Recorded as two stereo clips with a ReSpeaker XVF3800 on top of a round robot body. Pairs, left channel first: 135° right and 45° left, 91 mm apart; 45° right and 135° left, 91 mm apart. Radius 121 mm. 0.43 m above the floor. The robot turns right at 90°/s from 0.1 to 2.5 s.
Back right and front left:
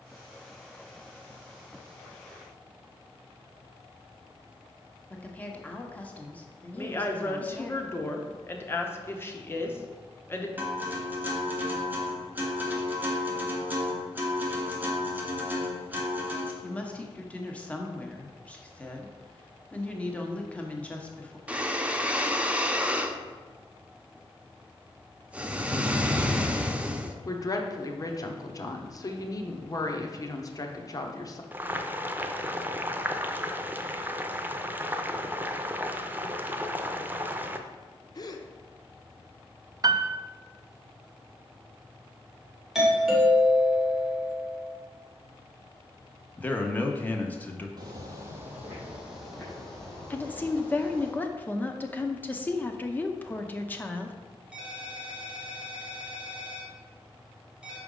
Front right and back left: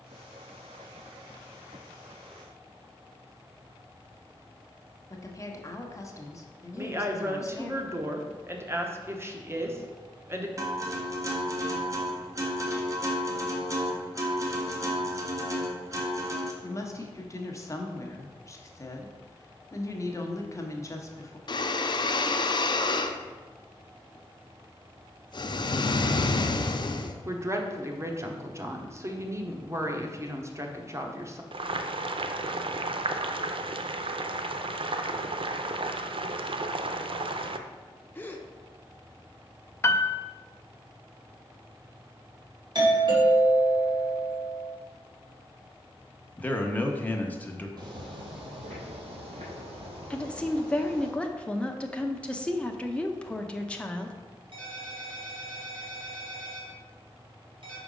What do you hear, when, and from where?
5.1 s a woman speaking: 70° right, 1.3 m
6.7 s a woman speaking: 175° left, 1.2 m
10.6 s a guitar: 105° left, 1.6 m
16.6 s a woman speaking: 70° right, 1.3 m
21.5 s breathing: 30° right, 0.7 m
27.2 s a woman speaking: 175° right, 1.1 m
31.5 s boiling: 115° left, 0.5 m
38.1 s a gasp: 110° right, 0.9 m
39.8 s a piano: 10° left, 0.5 m
42.8 s a doorbell: 130° left, 2.5 m
46.4 s a man speaking: 90° right, 1.1 m
47.8 s footsteps: 90° left, 1.0 m; by 51.1 s 150° left, 2.5 m
50.1 s a woman speaking: 100° right, 0.8 m
54.5 s a ringtone: 125° left, 2 m